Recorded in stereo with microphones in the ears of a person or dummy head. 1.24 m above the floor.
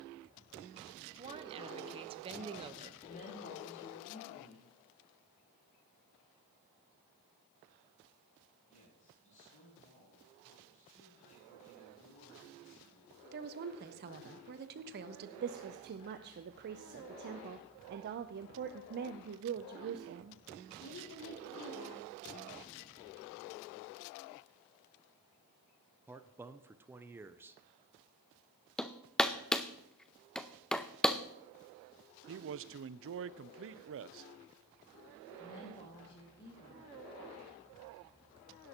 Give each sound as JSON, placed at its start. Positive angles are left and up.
{"t": 1.2, "sound": "a woman speaking", "side_deg": -25, "distance_m": 1.1}
{"t": 3.0, "sound": "a woman speaking", "side_deg": 35, "distance_m": 3.0}
{"t": 8.7, "sound": "a man speaking", "side_deg": 35, "distance_m": 8.0}
{"t": 13.3, "sound": "a woman speaking", "side_deg": -55, "distance_m": 1.1}
{"t": 15.4, "sound": "a woman speaking", "side_deg": -50, "distance_m": 0.6}
{"t": 20.8, "sound": "a woman speaking", "side_deg": 80, "distance_m": 3.0}
{"t": 26.1, "sound": "a man speaking", "side_deg": -10, "distance_m": 0.5}
{"t": 28.8, "sound": "hammering", "side_deg": 5, "distance_m": 0.5}
{"t": 32.3, "sound": "a man speaking", "side_deg": -60, "distance_m": 0.6}
{"t": 35.4, "sound": "a woman speaking", "side_deg": 30, "distance_m": 2.0}